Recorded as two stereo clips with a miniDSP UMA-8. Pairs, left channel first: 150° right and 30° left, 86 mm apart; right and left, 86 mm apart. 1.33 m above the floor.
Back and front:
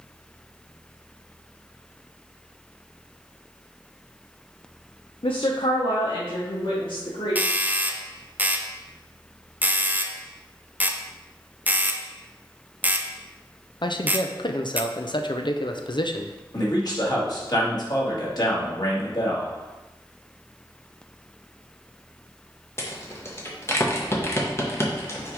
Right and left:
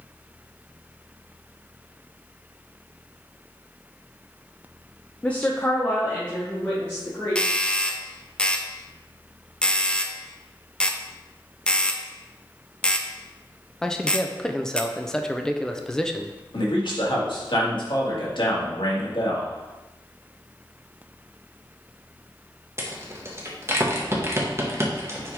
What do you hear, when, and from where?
5.2 s a woman speaking: 165° right, 0.5 m; by 7.5 s 160° right, 2.5 m
7.3 s a doorbell: 20° right, 0.5 m
13.8 s a man speaking: 170° right, 0.6 m
16.5 s a man speaking: 110° right, 2 m
22.8 s a rattle: 150° left, 1.2 m